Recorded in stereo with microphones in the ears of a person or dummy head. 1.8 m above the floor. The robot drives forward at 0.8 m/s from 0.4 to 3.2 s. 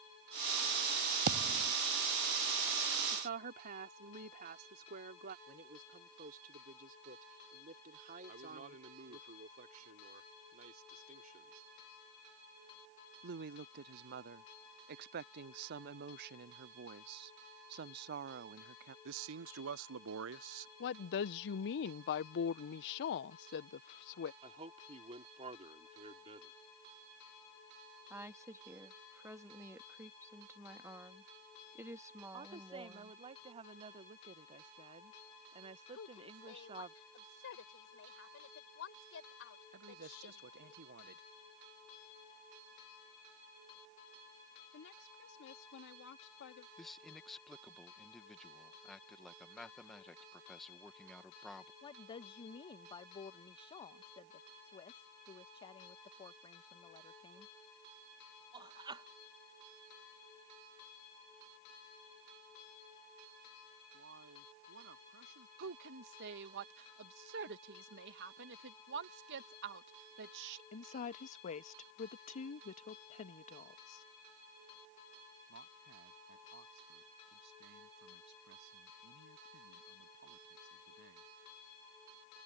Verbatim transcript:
He saw her pass and repass the square of glass. When it was come close to the bridge's foot, it lifted high its arm. I was not in the mood for reflection or nice distinctions. Louis looked at his mother, expecting some emotion in her voice, some sorrow in her countenance. This seems to us laborious. What does you mean by bourg méchant? Said the Swiss. I hope he went farther and fared better. I sit here. Presently it creeps into my arm. It is small All the and same, warm. I would like to have another look at it, I said, and I slipped Who an English sob. Absurdities may happen if it once gets out. I believe that's she... just what Auntie wanted. The next Christmas, when I walked by the... This inexplicable individual acted like a mathematics professor working out a problem. What does you mean by bourg méchant? Said the Swiss, who was chatting with the four friends when the letter came. Why, what a precious... Who can say what absurdities may happen if it once gets out that she... Inside his waist were the two little penny dolls. Locke had, at Oxford, abstained from expressing any opinion on the politics of the day.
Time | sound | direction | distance
1.3 | a thud | 60° right (ahead or behind) | ?
3.1 | a woman speaking | 50° right (ahead or behind) | ?
5.5 | a man speaking | 45° right (ahead or behind) | ?
8.3 | a man speaking | 45° right (ahead or behind) | ?
13.2 | a woman speaking | 55° right (ahead or behind) | ?
19.1 | a man speaking | 75° right (ahead or behind) | ?
20.8 | a woman speaking | 65° left (ahead or behind) | ?
24.4 | a man speaking | 30° right (ahead or behind) | ?
28.1 | a woman speaking | 15° right (ahead or behind) | ?
32.3 | a woman speaking | 35° right (ahead or behind) | ?
35.9 | a woman speaking | 80° left | ?
39.7 | a man speaking | 55° right (ahead or behind) | ?
44.7 | a woman speaking | 70° left (ahead or behind) | ?
46.8 | a man speaking | 5° left (ahead or behind) | ?
51.8 | a woman speaking | 25° left (ahead or behind) | ?
58.5 | a man speaking | 25° right (ahead or behind) | ?
63.9 | a man speaking | 65° right (ahead or behind) | ?
65.6 | a woman speaking | 65° right (ahead or behind) | ?
70.7 | a woman speaking | 35° left (ahead or behind) | ?
75.5 | a man speaking | 60° right (ahead or behind) | ?